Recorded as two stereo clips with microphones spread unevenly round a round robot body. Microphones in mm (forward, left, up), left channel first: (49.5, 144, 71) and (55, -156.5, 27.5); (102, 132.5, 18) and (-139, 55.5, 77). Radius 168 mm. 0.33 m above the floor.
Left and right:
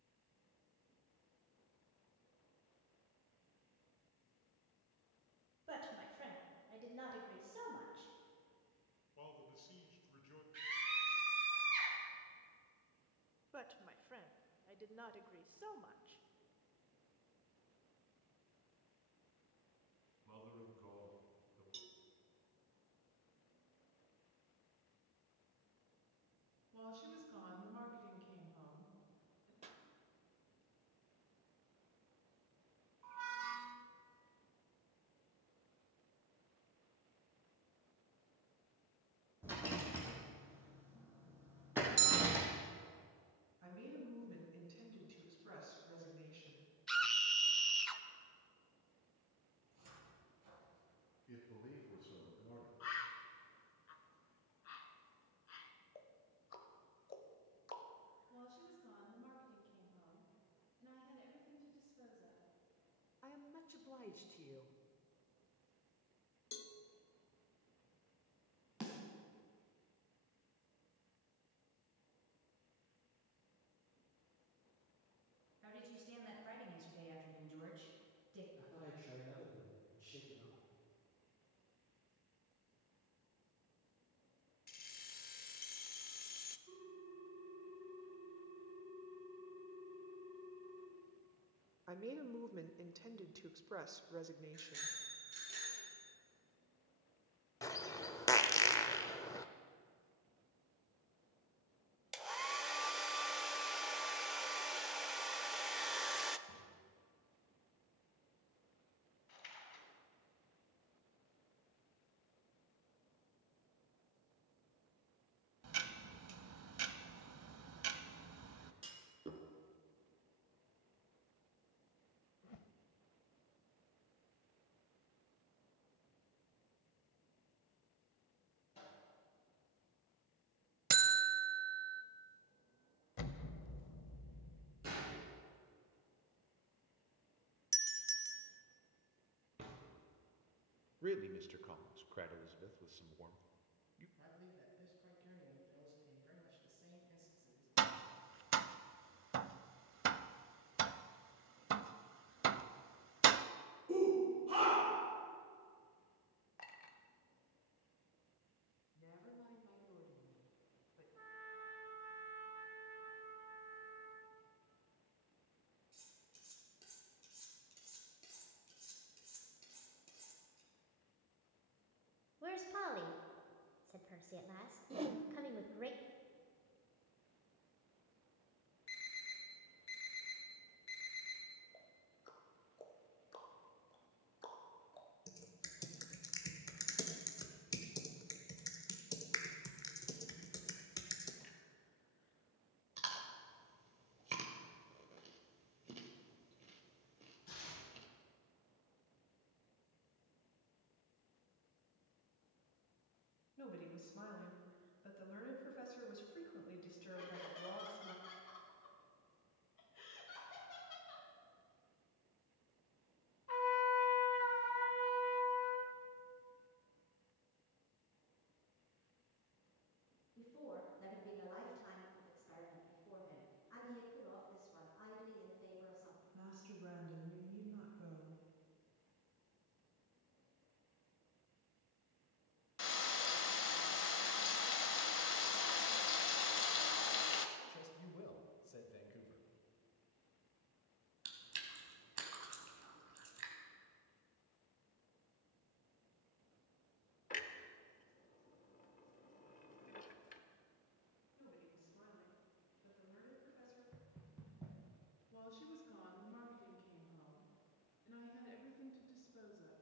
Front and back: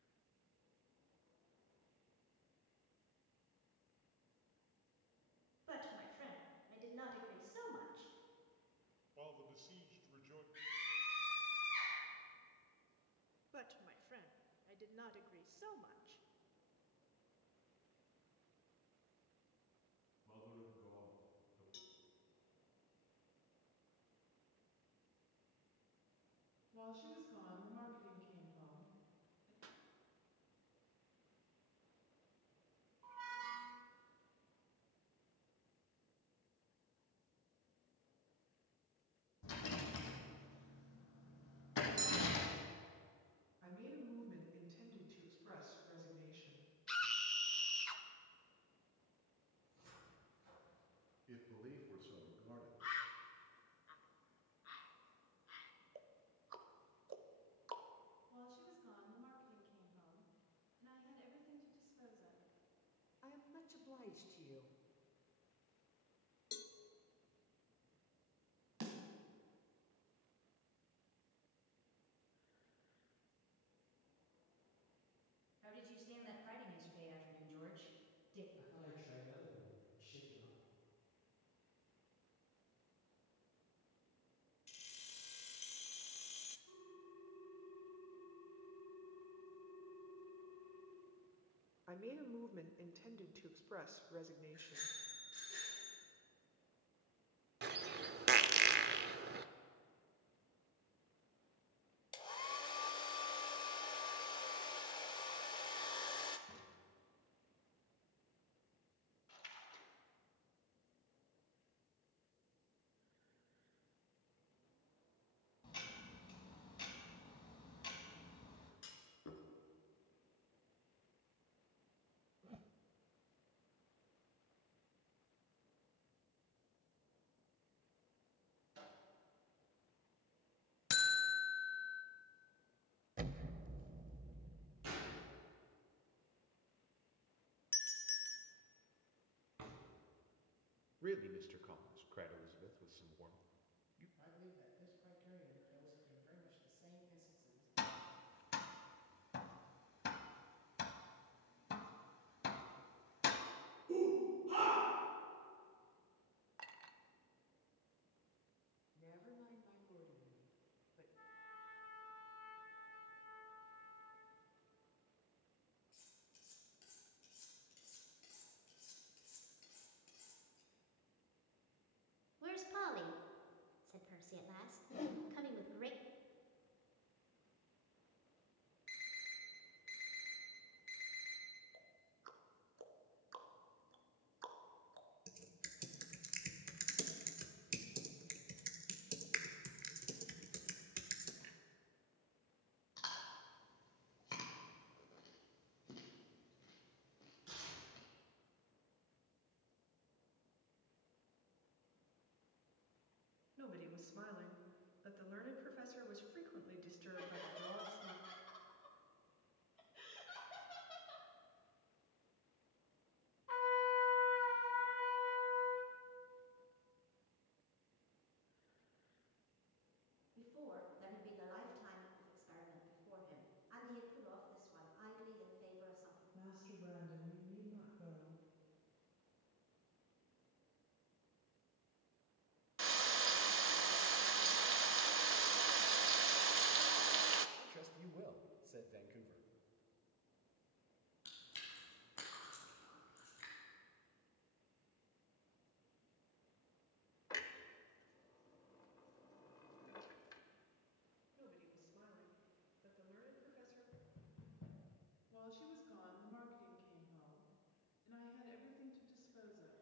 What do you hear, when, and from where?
5.7 s a woman speaking: 155° right, 2 m
9.2 s a man speaking: 130° left, 2 m
10.5 s a scream: 65° right, 4.5 m
13.5 s a woman speaking: 145° right, 0.8 m
20.2 s a man speaking: 65° right, 4 m
21.7 s a cowbell: 25° right, 1.3 m
26.7 s a woman speaking: 100° right, 5 m
29.6 s a pop: 135° right, 1.2 m
33.0 s a squeak: 135° right, 0.6 m
39.4 s a rattle: 5° right, 3.5 m
42.0 s a bell: 75° right, 0.6 m
43.6 s a woman speaking: 135° right, 7.5 m
46.9 s a scream: 20° right, 1.0 m
49.6 s a cupboard door: 130° right, 6 m
51.3 s a man speaking: 155° left, 4 m
52.8 s a bird: 50° left, 1.3 m
56.0 s ticking: 155° left, 1.2 m
58.3 s a woman speaking: 165° right, 6 m
63.2 s a woman speaking: 5° right, 1.4 m
66.5 s a cowbell: 55° left, 1.1 m
68.8 s a snare drum: 175° right, 3 m
75.6 s a woman speaking: 140° right, 5.5 m
78.6 s a man speaking: 10° left, 7 m
84.7 s keys jangling: 35° left, 0.7 m
86.7 s a ringtone: 10° right, 7.5 m
91.9 s a woman speaking: 60° right, 0.9 m
94.5 s a bicycle bell: 65° right, 7 m
97.6 s a bird: 175° left, 0.7 m
102.1 s a hair dryer: 15° right, 0.7 m
106.5 s a crack: 100° left, 3 m
109.3 s a splash: 85° left, 3 m
115.6 s ticking: 50° right, 1.1 m
118.8 s a clunk: 15° right, 2.0 m
122.4 s a whoosh: 120° left, 0.6 m
128.8 s a microwave: 165° left, 6.5 m
130.9 s a buzzer: 30° right, 0.8 m
133.2 s an explosion: 130° left, 0.7 m
134.8 s a gunshot: 155° right, 6.5 m
137.7 s a doorbell: 5° left, 1.5 m
139.6 s a thud: 160° right, 3 m
141.0 s a man speaking: 105° right, 0.9 m
144.2 s a man speaking: 140° right, 3 m
147.8 s tapping: 35° right, 0.5 m
153.9 s a shout: 95° right, 1.5 m
156.6 s a clink: 155° left, 1.1 m
158.9 s a woman speaking: 60° left, 2.5 m
161.2 s a trumpet: 15° right, 2 m
165.9 s cutlery clinking: 15° right, 4.5 m
172.4 s a woman speaking: 160° right, 1.1 m
174.9 s a whoosh: 30° right, 1.0 m
178.9 s an alarm: 145° left, 7.5 m
181.7 s ticking: 165° left, 1.1 m
185.3 s typing on a keyboard: 170° left, 1.3 m
191.4 s a clunk: straight behind, 1.4 m
193.0 s chewing: 40° right, 1.8 m
197.5 s tearing paper: 155° left, 5.5 m
203.6 s a woman speaking: 160° left, 3 m
207.2 s laughter: 95° left, 2.5 m
213.5 s a trumpet: 45° left, 2.5 m
220.4 s a woman speaking: 175° left, 6 m
226.3 s a woman speaking: 85° right, 2 m
232.8 s frying: 150° left, 0.9 m
237.6 s a man speaking: 135° left, 1.7 m
241.2 s chewing: 60° right, 2.5 m
247.3 s a clunk: 35° left, 1.2 m
251.4 s a woman speaking: 145° left, 6 m
253.9 s knocking: 5° right, 3 m
255.3 s a woman speaking: 30° left, 4 m